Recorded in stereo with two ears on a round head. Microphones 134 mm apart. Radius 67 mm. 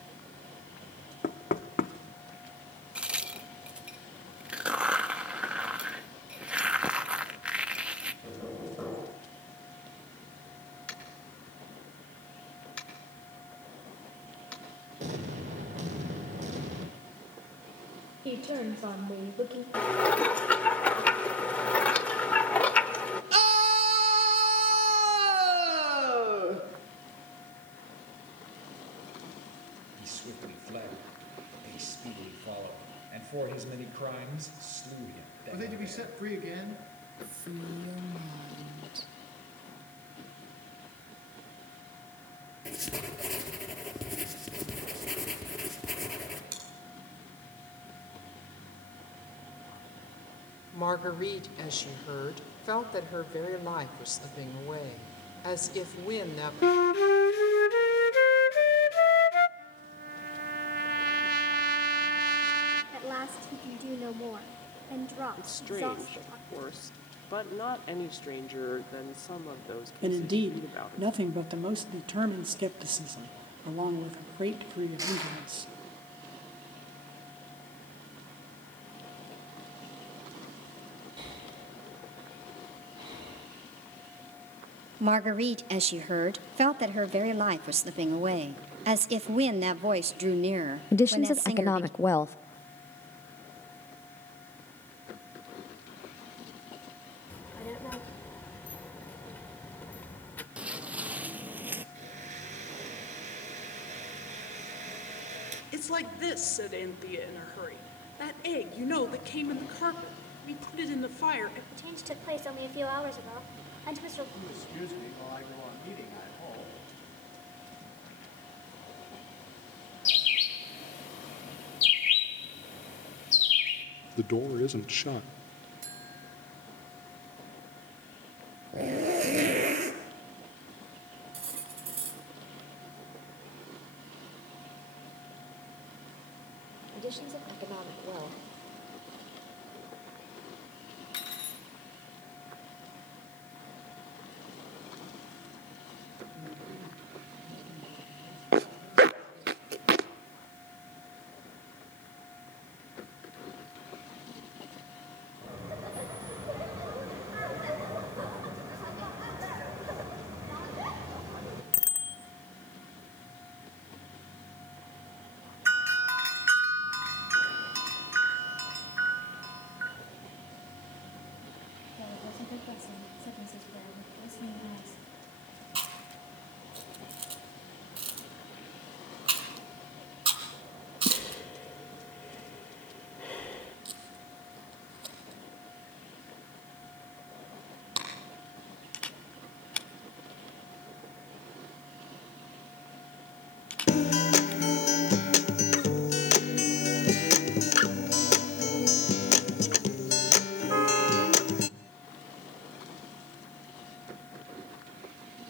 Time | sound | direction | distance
1.2 | knocking | 60° left (ahead or behind) | 1.0 m
3.0 | a crack | 10° right (ahead or behind) | 1.1 m
8.2 | knocking | centre (ahead or behind) | 6.5 m
10.9 | tapping | 10° left (ahead or behind) | 6 m
15.0 | an explosion | 55° right (ahead or behind) | 4 m
18.2 | a woman speaking | 40° right (ahead or behind) | 3 m
19.7 | dishes clattering | 10° left (ahead or behind) | 1.6 m
23.3 | a scream | 45° right (ahead or behind) | 1.9 m
30.0 | a man speaking | 60° right (ahead or behind) | 3.5 m
35.5 | a man speaking | 75° right (ahead or behind) | 5 m
37.2 | a woman speaking | 35° right (ahead or behind) | 2 m
42.6 | writing | centre (ahead or behind) | 5.5 m
46.5 | chewing | 70° right (ahead or behind) | 9 m
50.7 | a woman speaking | 30° left (ahead or behind) | 2.5 m
56.6 | a flute | 80° left | 0.7 m
59.6 | a trumpet | 65° right (ahead or behind) | 1.1 m
62.9 | a woman speaking | 15° right (ahead or behind) | 1.6 m
65.4 | a woman speaking | 30° left (ahead or behind) | 1.5 m
70.0 | a man speaking | 35° right (ahead or behind) | 1.7 m
75.0 | crushing | 25° right (ahead or behind) | 8.5 m
81.2 | breathing | 30° right (ahead or behind) | 5 m
85.0 | a woman speaking | 45° right (ahead or behind) | 0.9 m
90.9 | a woman speaking | 15° left (ahead or behind) | 0.5 m
97.3 | a child speaking | 15° left (ahead or behind) | 1.1 m
100.6 | footsteps | 10° right (ahead or behind) | 1.7 m
102.0 | a blender | 55° right (ahead or behind) | 3.5 m
105.7 | a woman speaking | 75° left (ahead or behind) | 2 m
111.7 | a woman speaking | 20° right (ahead or behind) | 2.5 m
114.3 | a man speaking | 20° left (ahead or behind) | 5.5 m
120.0 | a bird | 50° left (ahead or behind) | 3 m
124.2 | a man speaking | 55° left (ahead or behind) | 1.3 m
125.8 | a buzzer | 65° right (ahead or behind) | 4.5 m
128.7 | a zipper | 55° right (ahead or behind) | 2.5 m
131.3 | cutlery clinking | 45° right (ahead or behind) | 4 m
136.9 | a woman speaking | 35° right (ahead or behind) | 2.5 m
141.1 | cutlery clinking | 35° left (ahead or behind) | 6.5 m
146.3 | a man speaking | 65° right (ahead or behind) | 9.5 m
148.5 | a zipper | 80° right | 0.6 m
155.4 | laughter | 25° right (ahead or behind) | 3 m
161.7 | a bicycle bell | 20° left (ahead or behind) | 2 m
165.7 | a doorbell | 20° right (ahead or behind) | 2.5 m
172.0 | a woman speaking | 40° left (ahead or behind) | 4 m
175.8 | chewing | 40° right (ahead or behind) | 3.5 m
181.1 | breathing | 10° left (ahead or behind) | 2.5 m
183.8 | tape being pulled | 40° right (ahead or behind) | 6 m
188.9 | a camera shutter | 10° left (ahead or behind) | 1.0 m
193.9 | a guitar | 50° left (ahead or behind) | 0.5 m
200.7 | a car horn | 20° right (ahead or behind) | 5 m